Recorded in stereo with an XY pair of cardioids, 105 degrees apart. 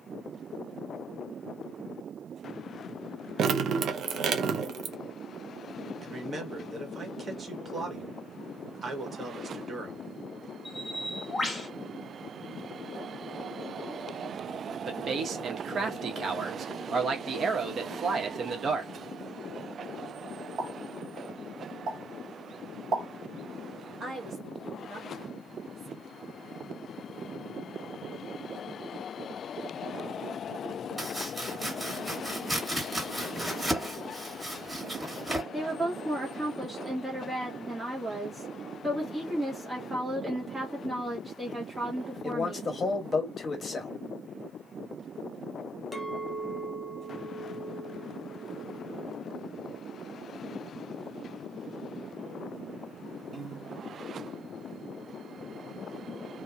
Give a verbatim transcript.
Remember that if I catch you plotting, I will tell Mister Durham. But base and crafty cowards are like the arrow that flieth in the dark. I was thinking rubber. They were both more accomplished and better read than I was, but with eagerness I followed in the path of knowledge they had trodden before me. It wants the whole boat to itself.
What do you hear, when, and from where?
3.4 s dripping: 65° right, 0.5 m
6.0 s a man speaking: 40° right, 1.3 m
10.7 s a bird: 15° left, 1.3 m
14.9 s a man speaking: 50° right, 1.0 m
20.6 s a pop: 55° right, 0.7 m
24.0 s a woman speaking: 55° right, 0.9 m
31.0 s chopping: 10° right, 1.5 m
35.5 s a woman speaking: 20° right, 0.9 m
42.2 s a man speaking: 35° left, 1.2 m
45.9 s a clink: 5° left, 0.8 m
53.3 s a piano: 20° right, 1.8 m